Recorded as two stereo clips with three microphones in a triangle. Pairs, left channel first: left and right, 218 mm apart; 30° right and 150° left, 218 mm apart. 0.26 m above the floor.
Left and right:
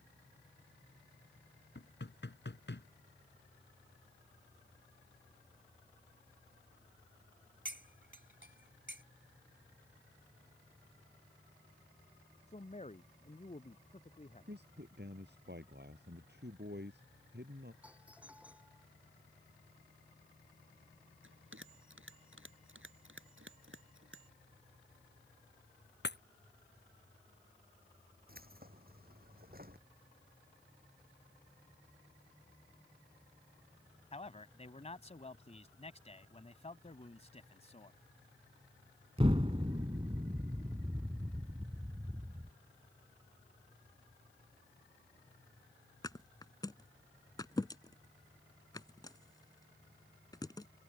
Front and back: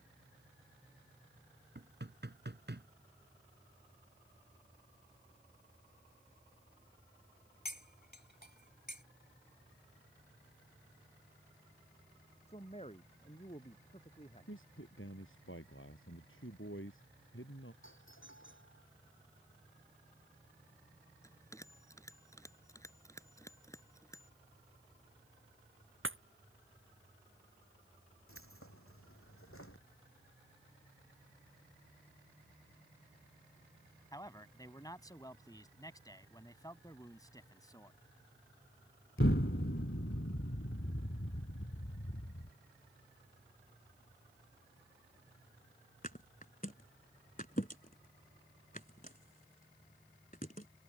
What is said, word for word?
So marry, and you will be perfectly happy. Chris put down his spyglass, and the two boys, hidden up. However, they were not so well pleased next day when they felt their wounds stiff and sore.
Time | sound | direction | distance
1.8 | knocking | 120° left | ?
7.7 | cutlery clinking | 70° right | ?
12.5 | a man speaking | 30° left | ?
14.5 | a man speaking | 50° right | ?
17.8 | a doorbell | 5° right | ?
21.2 | a bell | 105° right | ?
26.0 | breaking glass | 130° left | ?
28.3 | keys jangling | 45° right | ?
34.1 | a man speaking | 40° left | ?
39.2 | an explosion | 25° right | ?
46.0 | a thud | 15° left | ?